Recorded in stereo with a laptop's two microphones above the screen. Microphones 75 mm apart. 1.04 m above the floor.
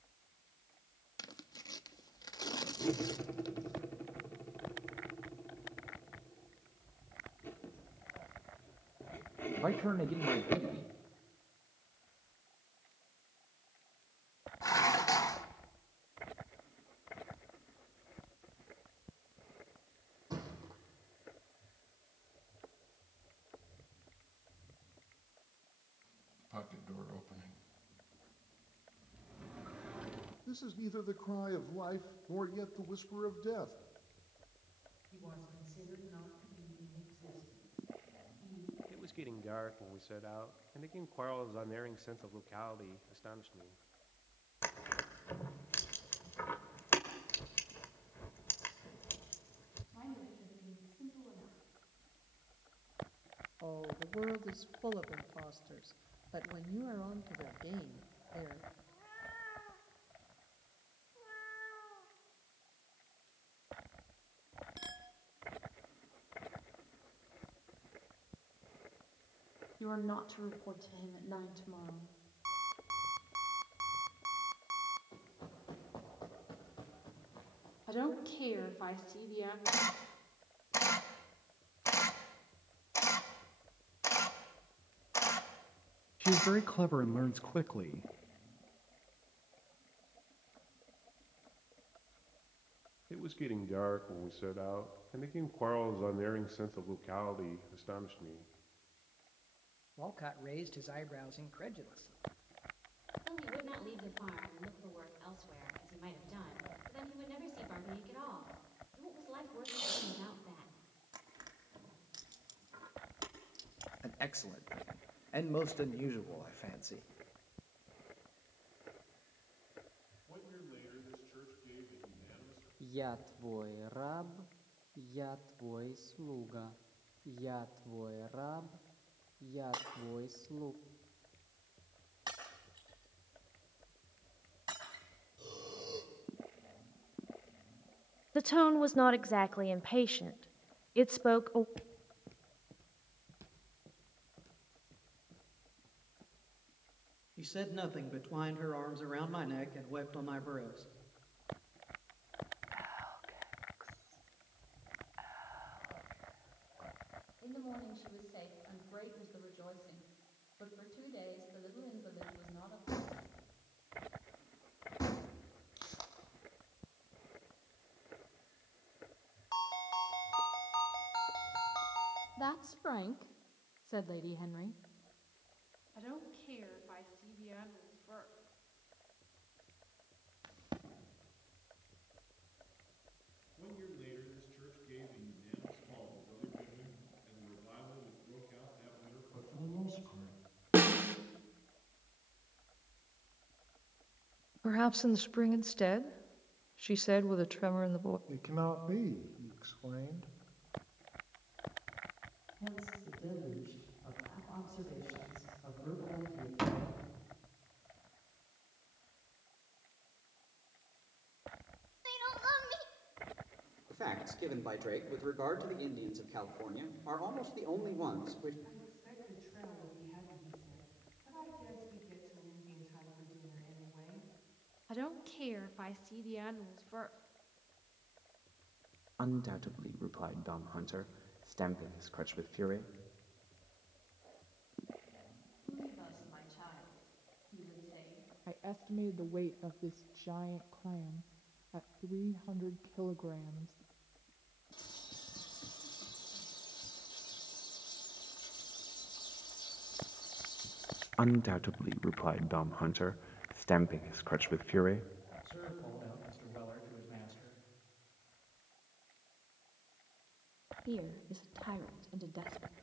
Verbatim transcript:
My turn to get my baby. Pocket door opening. This is neither the cry of life nor yet the whisper of death. He was considered not to be in existence. He... It was getting dark when we set out, and again Quarles' unerring sense of locality astonished me. My mission seemed simple enough. Oh, the world is full of imposters, but when you are on to their game, they're... You are not to report to him at nine tomorrow. I don't care if I see the act. She is very clever and learns quickly. It was getting dark when we set out, and again Quarles' unerring sense of locality astonished me. Walcott raised his eyebrows incredulously. Well, he would not leave the farm and look for work elsewhere, as he might have done, for then he would never see Barbie Incorporated at all. So what was life worth living without that? An excellent thing, and most unusual, I fancy. One year later, this church gave a unanimous... Я твой раб, я твой слуга, я твой раб, я твой слуг. The tone was not exactly impatient. It spoke a... She said nothing but twined her arms around my neck and wept on my breast. In the morning she was safe, and great was the rejoicing. But for two days the little invalid was not of the... That's Frank, said Lady Henry. I don't care if I see the animals first. One year later, this church gave a unanimous call to Brother Goodwin, and the revival which broke out that winter... But for the most part... Perhaps in the spring instead, she said with a tremor in the voice. It cannot be, he exclaimed. Hence the deluge of observations of verbal ideas. They don't love me! The facts given by Drake with regard to the Indians of California are almost the only ones which... I expect the trail would be heavy, he said, but I guess we'd get to leave in time for dinner anyway. I don't care if I see the animals first. Undoubtedly, replied Baumhunter, stamping his crutch with fury. Leave us, my child, he would say. I estimated the weight of this giant clam at three hundred kilograms. Undoubtedly, replied Baumhunter, stamping his crutch with fury. Sir, called out Mister Weller to his master. Here is a tyrant and a despot.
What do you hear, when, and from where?
1.2 s tearing paper: 60° left (ahead or behind), 0.6 m
2.8 s cutlery clinking: 30° left (ahead or behind), 1.7 m
9.6 s a man speaking: 15° right (ahead or behind), 0.8 m
14.6 s dishes clattering: 50° left (ahead or behind), 0.7 m
20.3 s a thud: 60° right (ahead or behind), 3.5 m
26.0 s a sliding door: 15° right (ahead or behind), 0.9 m
30.5 s a man speaking: 60° left (ahead or behind), 1.3 m
35.1 s a woman speaking: 10° left (ahead or behind), 6.5 m
38.9 s a man speaking: 5° right (ahead or behind), 0.7 m
44.6 s crushing: 30° left (ahead or behind), 1.5 m
49.9 s a woman speaking: 30° left (ahead or behind), 8.5 m
53.6 s a woman speaking: 70° right (ahead or behind), 1.2 m
58.9 s a cat meowing: 25° left (ahead or behind), 1.8 m
64.8 s a clink: 65° right (ahead or behind), 1.0 m
69.8 s a woman speaking: 70° left (ahead or behind), 2 m
72.5 s an alarm clock: 45° right (ahead or behind), 0.6 m
75.1 s running footsteps: 80° left, 5.5 m; by 77.8 s 70° left (ahead or behind), 6.5 m
77.9 s a woman speaking: 75° left (ahead or behind), 2 m
79.7 s a camera shutter: 40° left (ahead or behind), 1.1 m
86.2 s a man speaking: 20° left (ahead or behind), 0.6 m
93.1 s a man speaking: centre (ahead or behind), 0.8 m
100.0 s a man speaking: 15° left (ahead or behind), 1.1 m
103.2 s a woman speaking: 5° right (ahead or behind), 4 m
109.7 s tape being pulled: 10° left (ahead or behind), 6 m
111.1 s crushing: 70° right (ahead or behind), 2 m
114.0 s a man speaking: 35° left (ahead or behind), 1.0 m
120.3 s a man speaking: 45° left (ahead or behind), 6.5 m
122.8 s a man speaking: 60° right (ahead or behind), 0.8 m
129.7 s breaking glass: 80° right, 4 m
135.4 s breathing: 75° right (ahead or behind), 2.5 m
138.3 s a woman speaking: 15° left (ahead or behind), 0.5 m
141.8 s footsteps: 15° right (ahead or behind), 1.1 m; by 146.3 s 30° right (ahead or behind), 4.5 m
147.4 s a man speaking: 10° right (ahead or behind), 1.6 m
152.7 s whispering: 40° right (ahead or behind), 0.5 m
157.4 s a woman speaking: 60° left (ahead or behind), 5 m
162.9 s knocking: 50° left (ahead or behind), 0.8 m
165.8 s a pop: 65° left (ahead or behind), 2.5 m
169.5 s a ringtone: 65° left (ahead or behind), 1.6 m
172.4 s a woman speaking: 65° left (ahead or behind), 0.7 m
175.9 s a woman speaking: 15° left (ahead or behind), 2.5 m
180.4 s a crack: 85° right, 1.4 m
183.6 s a man speaking: 10° left (ahead or behind), 9.5 m
189.3 s a man speaking: 45° left (ahead or behind), 7 m
190.7 s a snare drum: 25° right (ahead or behind), 1.7 m
194.6 s a woman speaking: 10° left (ahead or behind), 0.6 m
198.3 s a man speaking: 50° right (ahead or behind), 1.3 m
202.6 s a man speaking: 35° left (ahead or behind), 6.5 m
206.6 s a door slam: centre (ahead or behind), 1.8 m
212.1 s crying: 65° right (ahead or behind), 1.3 m
213.9 s a man speaking: 55° right (ahead or behind), 3 m
218.6 s a woman speaking: 5° left (ahead or behind), 6 m
224.9 s a woman speaking: centre (ahead or behind), 1.5 m
229.2 s a man speaking: 60° right (ahead or behind), 1.3 m
235.6 s a woman speaking: 60° left (ahead or behind), 8 m
238.5 s a woman speaking: 50° right (ahead or behind), 0.6 m
244.7 s a bird: 85° left, 1.6 m
251.2 s a man speaking: 30° left (ahead or behind), 0.7 m
255.4 s a man speaking: 50° left (ahead or behind), 7 m
260.9 s a woman speaking: 80° right, 1.4 m